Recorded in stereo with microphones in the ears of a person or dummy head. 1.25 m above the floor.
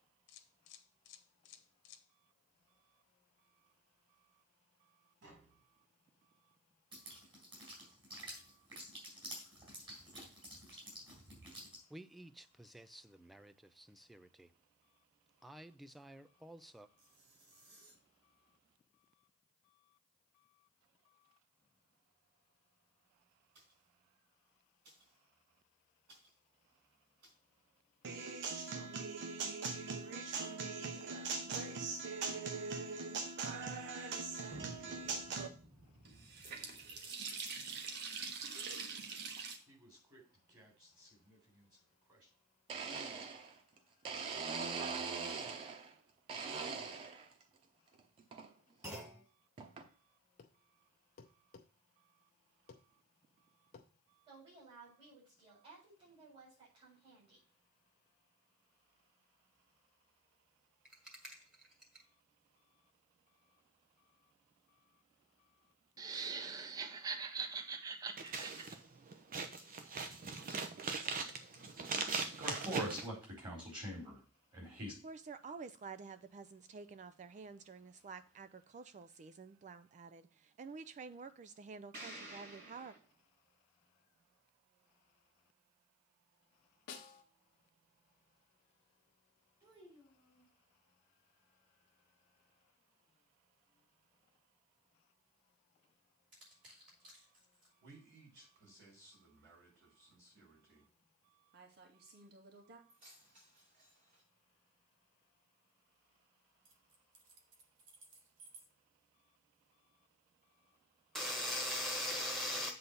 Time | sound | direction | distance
0.3 | a camera shutter | 60° left (ahead or behind) | 1.1 m
5.2 | tapping | 75° right (ahead or behind) | 4 m
6.9 | dripping | 25° right (ahead or behind) | 3.5 m
11.9 | a man speaking | 5° right (ahead or behind) | 0.5 m
17.0 | a zipper | 85° right | 3 m
23.6 | a pop | 55° right (ahead or behind) | 4 m
28.0 | a guitar | 60° right (ahead or behind) | 0.9 m
34.5 | an explosion | 60° right (ahead or behind) | 3.5 m
36.0 | a running tap | 65° right (ahead or behind) | 1.3 m
39.7 | a man speaking | 20° right (ahead or behind) | 3.5 m
42.7 | a blender | 30° right (ahead or behind) | 0.9 m
48.8 | a clunk | 10° right (ahead or behind) | 2.5 m
50.4 | a thud | 40° left (ahead or behind) | 0.6 m
54.3 | a woman speaking | 25° right (ahead or behind) | 4.5 m
60.9 | a rattle | 10° right (ahead or behind) | 2 m
66.0 | laughter | 25° right (ahead or behind) | 1.4 m
68.2 | scissors | 45° right (ahead or behind) | 0.9 m
72.4 | a man speaking | 25° right (ahead or behind) | 4.5 m
75.0 | a woman speaking | 40° right (ahead or behind) | 0.6 m
81.9 | an explosion | 60° right (ahead or behind) | 5.5 m
86.9 | a snare drum | 60° left (ahead or behind) | 1.2 m
89.6 | a child speaking | 20° right (ahead or behind) | 4 m
96.3 | crushing | 40° right (ahead or behind) | 5.5 m
97.8 | a man speaking | 60° right (ahead or behind) | 5.5 m
101.5 | a woman speaking | 60° right (ahead or behind) | 2 m
102.9 | keys jangling | 40° right (ahead or behind) | 2.5 m
106.7 | keys jangling | 75° right (ahead or behind) | 1.3 m
111.2 | a buzzer | centre (ahead or behind) | 1.3 m